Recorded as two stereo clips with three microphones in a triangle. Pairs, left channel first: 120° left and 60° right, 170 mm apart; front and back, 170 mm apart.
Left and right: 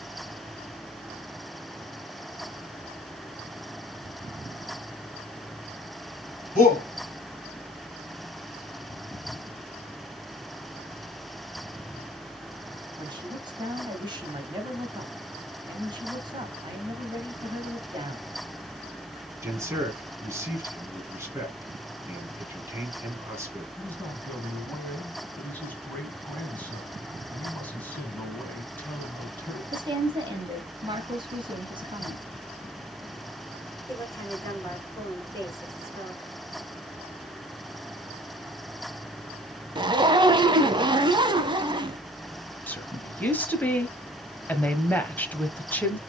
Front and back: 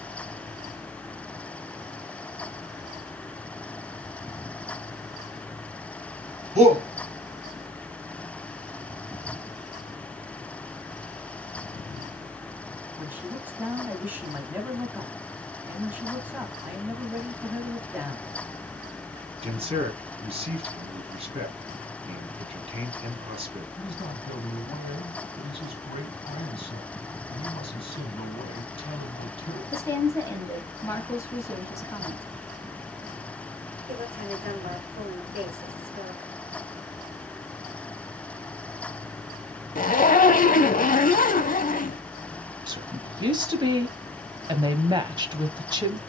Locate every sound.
6.5 s a shout: 145° left, 2.5 m
13.0 s a man speaking: 105° right, 1.8 m
19.4 s a man speaking: 130° right, 3 m
23.8 s a man speaking: 45° left, 2 m
29.7 s a woman speaking: 50° right, 1.5 m
33.9 s a woman speaking: 170° right, 3.5 m
39.8 s a zipper: 5° right, 0.6 m
42.7 s a woman speaking: 175° right, 1.2 m